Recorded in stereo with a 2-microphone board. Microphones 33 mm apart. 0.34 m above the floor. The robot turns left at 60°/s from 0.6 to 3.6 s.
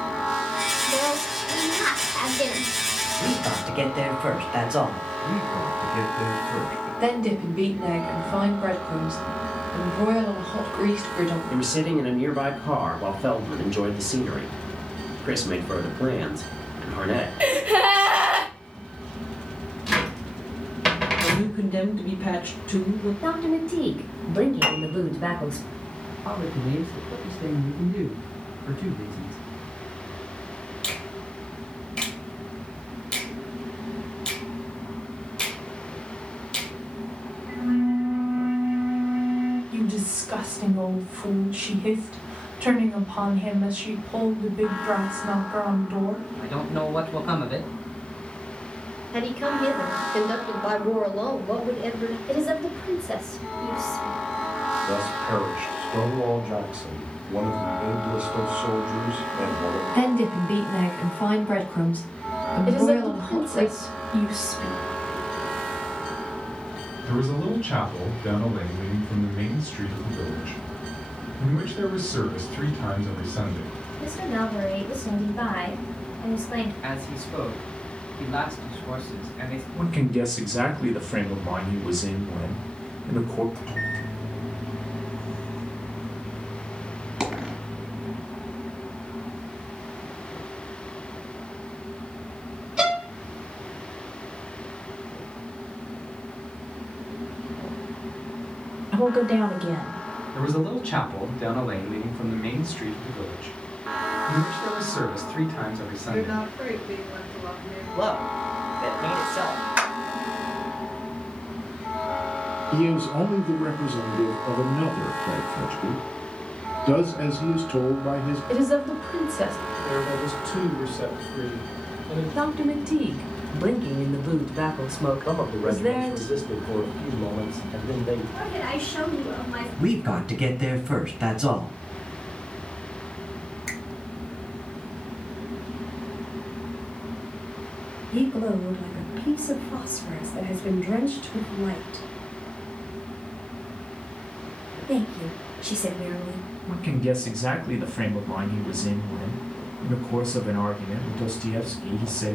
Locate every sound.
0.9 s a woman speaking: 10° left (ahead or behind), 0.9 m; by 2.7 s 20° left (ahead or behind), 0.9 m
3.2 s a man speaking: 10° right (ahead or behind), 1.3 m; by 5.0 s 25° right (ahead or behind), 1.3 m
5.2 s a man speaking: 55° left (ahead or behind), 2.5 m
7.0 s a woman speaking: 30° right (ahead or behind), 1.1 m
11.5 s a man speaking: centre (ahead or behind), 1.0 m
17.4 s a gasp: 40° right (ahead or behind), 0.7 m
19.9 s a cupboard door: 5° left (ahead or behind), 1.4 m
21.2 s a woman speaking: 55° left (ahead or behind), 2 m
23.2 s a woman speaking: 30° left (ahead or behind), 1.4 m
24.6 s a piano: 75° right (ahead or behind), 1.8 m
26.2 s a man speaking: 45° right (ahead or behind), 1.6 m
30.8 s a finger snap: 25° left (ahead or behind), 0.8 m
37.5 s a flute: 70° right (ahead or behind), 1.0 m
39.7 s a woman speaking: 45° right (ahead or behind), 1.9 m
46.4 s a man speaking: 45° left (ahead or behind), 2.5 m
49.1 s a woman speaking: 25° left (ahead or behind), 1.0 m
52.3 s a woman speaking: 10° left (ahead or behind), 1.3 m
54.8 s a man speaking: 40° right (ahead or behind), 1.5 m
59.9 s a woman speaking: 55° left (ahead or behind), 1.7 m
62.7 s a woman speaking: 5° right (ahead or behind), 1.2 m
67.1 s a man speaking: 25° left (ahead or behind), 2 m
74.0 s a woman speaking: 55° left (ahead or behind), 2 m
76.8 s a man speaking: 40° left (ahead or behind), 2.5 m
79.8 s a man speaking: 5° left (ahead or behind), 0.8 m
83.5 s a microwave: 25° left (ahead or behind), 1.8 m
87.2 s a dropped coin: 15° right (ahead or behind), 1.4 m
92.8 s a violin: 25° right (ahead or behind), 0.8 m
98.9 s a woman speaking: 25° right (ahead or behind), 0.9 m
100.3 s a man speaking: 30° left (ahead or behind), 2.5 m
106.1 s a woman speaking: 20° right (ahead or behind), 1.5 m
108.0 s a man speaking: 15° left (ahead or behind), 0.8 m
109.8 s a clap: 50° right (ahead or behind), 1.8 m
112.7 s a man speaking: 45° left (ahead or behind), 2 m
118.5 s a woman speaking: 10° right (ahead or behind), 0.8 m
119.8 s a man speaking: 15° left (ahead or behind), 1.7 m
122.3 s a woman speaking: 25° right (ahead or behind), 0.9 m
125.2 s a man speaking: 25° left (ahead or behind), 0.9 m
128.3 s a woman speaking: 25° left (ahead or behind), 2 m
129.8 s a man speaking: 15° right (ahead or behind), 1.7 m
133.7 s a finger snap: centre (ahead or behind), 1.1 m
138.1 s a woman speaking: 50° left (ahead or behind), 1.4 m
144.9 s a woman speaking: 25° right (ahead or behind), 0.9 m
146.7 s a man speaking: 20° left (ahead or behind), 2 m